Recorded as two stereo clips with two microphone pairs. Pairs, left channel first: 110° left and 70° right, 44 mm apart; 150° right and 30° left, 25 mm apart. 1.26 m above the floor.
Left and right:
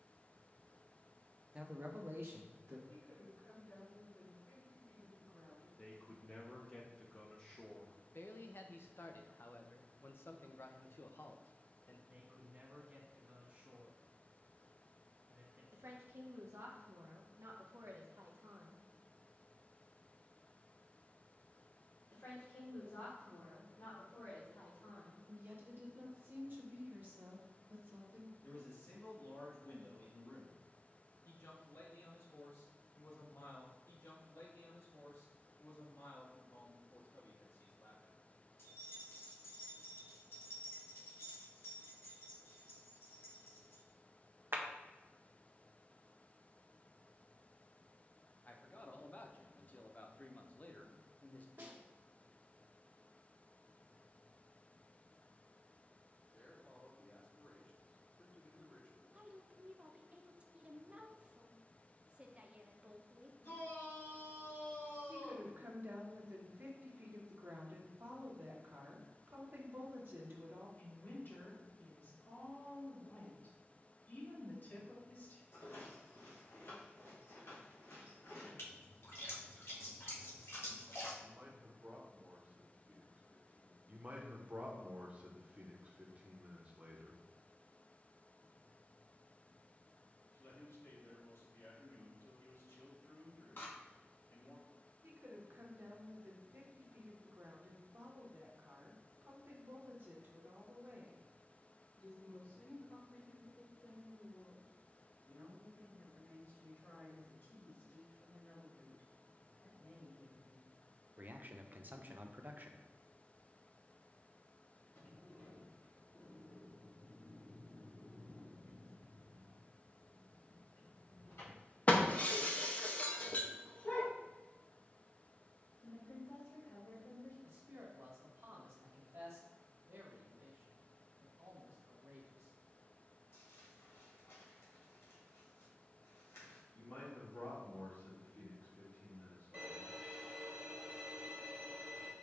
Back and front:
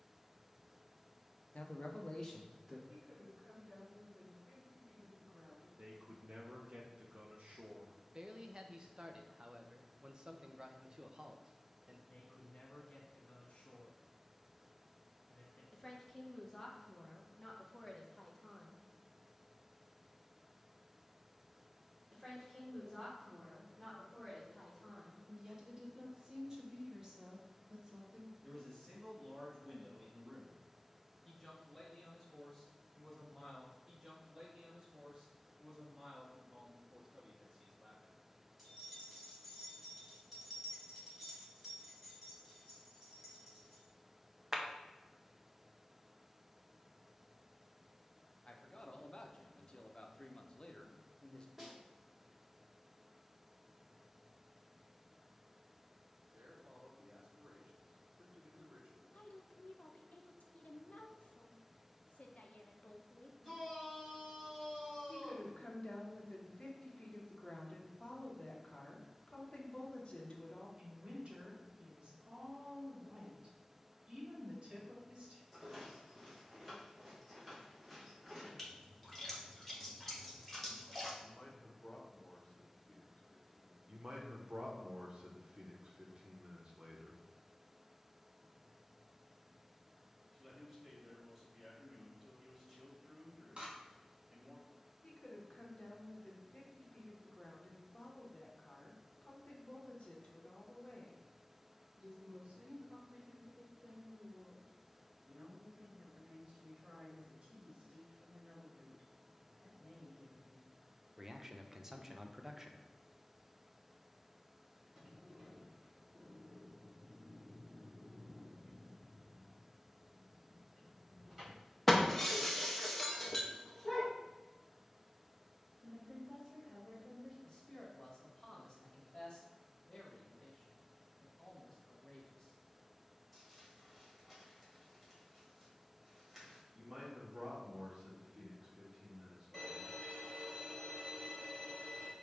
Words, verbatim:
Now the revelation, the He could have come down within fifty feet of the ground. They could never get the gun ashore. Barely had he started, however, when something brought him to a halt. And they could never get the gun ashore. The French king moves off tomorrow, not before it is high time. The French king moves off tomorrow, not before it is high time. And yet it does not seem to be herself, but something. There was a single large window in the room. He jumped lightly on his horse. He was a mile. He jumped lightly on his horse. He was a mile from home before Tubby had ceased laughing. I forgot all about you until about three months later. In this There followed the aspirations, the Duke of Richmond. I don't believe I'll be able to eat a mouthful, said Diana dolefully. Goal! He could have come down within fifty feet of the ground and followed that car, pumping bullets into it all. In winter, it is all white, even the tip of his tail. You might have brought more, said the Phoenix fifteen. You might have brought more, said the Phoenix fifteen minutes later. Let him stay there most of the afternoon till he was chilled through and through. And more. He could have come down within fifty feet of the ground and followed that car, pumping bullets into it all the way. It is the most incomprehensible thing in the world. The only thing that remains to be tried is the keys leaked from another boot. That may give him. Reaction of consumption on production. When the princess recovered from her... The spirit was, upon this I confess, very impatient, and almost outrageous. You might have brought more, said the Phoenix fifteen minutes later.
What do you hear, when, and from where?
1.5 s a man speaking: 140° right, 0.6 m; by 2.8 s 65° right, 1.1 m
2.9 s a woman speaking: 75° left, 2 m
5.8 s a man speaking: 45° left, 0.6 m
8.1 s a man speaking: 80° left, 0.5 m
12.1 s a man speaking: 125° right, 1.4 m
15.7 s a woman speaking: 65° right, 1.0 m
22.1 s a woman speaking: 115° left, 1.3 m
25.3 s a woman speaking: 30° right, 1.1 m
28.4 s a man speaking: 120° left, 2.0 m
31.2 s a man speaking: 115° left, 0.7 m
33.9 s a man speaking: 90° left, 1.7 m
38.6 s keys jangling: 110° left, 2 m
44.5 s a clap: 35° right, 0.6 m
48.5 s a man speaking: 160° left, 0.6 m
51.6 s a snare drum: 50° right, 1.3 m
56.3 s a man speaking: 45° left, 1.1 m
59.1 s a woman speaking: 135° right, 0.6 m
63.4 s a shout: 105° left, 2 m
65.1 s a woman speaking: 105° right, 1.1 m
70.8 s a woman speaking: 70° left, 2.0 m
75.5 s a rattle: 110° left, 2 m
78.6 s a splash: 125° left, 1.2 m
81.2 s a man speaking: 125° right, 0.9 m
83.9 s a man speaking: 10° right, 0.9 m
90.3 s a man speaking: 115° left, 1.8 m
93.6 s scissors: 75° left, 1.1 m
95.0 s a woman speaking: 105° right, 1.2 m
102.0 s a woman speaking: 60° left, 1.4 m
105.2 s a woman speaking: 80° left, 2.0 m
111.2 s a man speaking: 35° right, 0.5 m
115.0 s a sliding door: 110° left, 2 m
121.9 s breaking glass: 130° left, 0.6 m
125.8 s a woman speaking: 115° left, 1.7 m
127.4 s a man speaking: 90° right, 1.5 m
133.3 s crumpling: 115° left, 1.8 m
136.8 s a man speaking: 80° left, 1.9 m
139.5 s a violin: 65° right, 1.1 m